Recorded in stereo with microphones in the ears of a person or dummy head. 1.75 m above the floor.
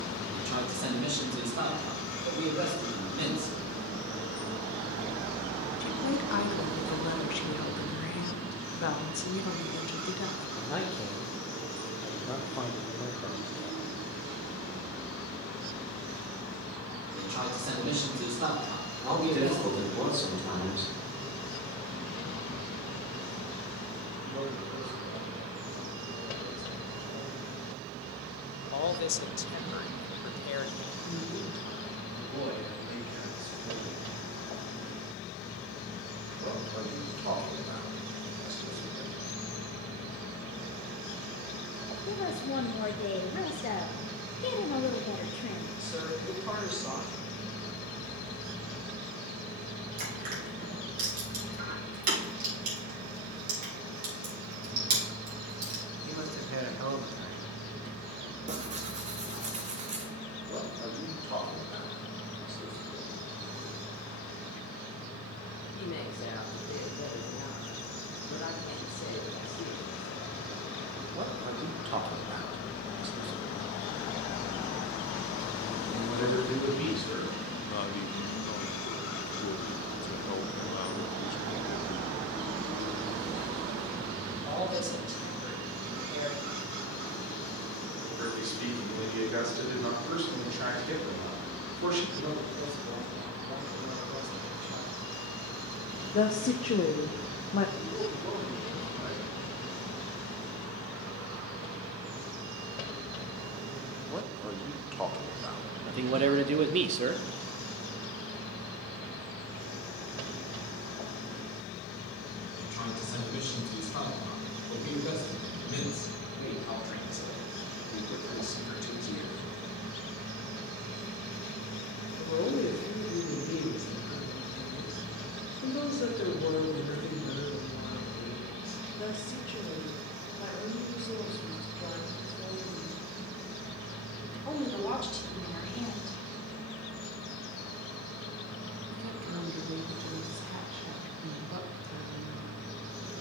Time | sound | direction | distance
0.3 | a man speaking | 55° right (ahead or behind) | 1.8 m
5.8 | a woman speaking | 60° left (ahead or behind) | 1.0 m
10.6 | a man speaking | 10° left (ahead or behind) | 0.7 m
17.1 | a man speaking | 50° right (ahead or behind) | 3.5 m
19.0 | a man speaking | 5° right (ahead or behind) | 3.5 m
24.2 | a man speaking | 60° right (ahead or behind) | 2.5 m
28.7 | a man speaking | 85° left | 0.5 m
31.0 | a man speaking | 60° right (ahead or behind) | 4 m
36.4 | a man speaking | 50° right (ahead or behind) | 3 m
42.1 | a woman speaking | 50° left (ahead or behind) | 0.7 m
45.8 | a woman speaking | 5° right (ahead or behind) | 2.5 m
50.0 | crushing | 50° right (ahead or behind) | 4 m
56.0 | a man speaking | 80° right | 1.1 m
58.5 | tearing paper | 40° right (ahead or behind) | 0.7 m
60.5 | a man speaking | 25° right (ahead or behind) | 3.5 m
65.8 | a woman speaking | 50° left (ahead or behind) | 1.1 m
71.1 | a man speaking | 30° right (ahead or behind) | 1.3 m
75.8 | a man speaking | 10° left (ahead or behind) | 2.5 m
77.6 | a man speaking | 55° left (ahead or behind) | 0.6 m
84.4 | a man speaking | 20° right (ahead or behind) | 2.5 m
88.2 | a man speaking | 80° right | 4 m
92.2 | a man speaking | 75° right (ahead or behind) | 2.5 m
96.1 | a woman speaking | 35° left (ahead or behind) | 0.6 m
97.8 | a man speaking | 30° right (ahead or behind) | 2.5 m
104.1 | a man speaking | centre (ahead or behind) | 1.1 m
105.8 | a man speaking | 35° right (ahead or behind) | 0.6 m
112.6 | a man speaking | 60° left (ahead or behind) | 3 m
116.4 | a man speaking | 60° left (ahead or behind) | 1.6 m
122.2 | a woman speaking | 55° left (ahead or behind) | 1.2 m
129.0 | a woman speaking | 20° left (ahead or behind) | 2.5 m
134.4 | a woman speaking | 10° left (ahead or behind) | 3 m
138.9 | a woman speaking | 70° right (ahead or behind) | 1.0 m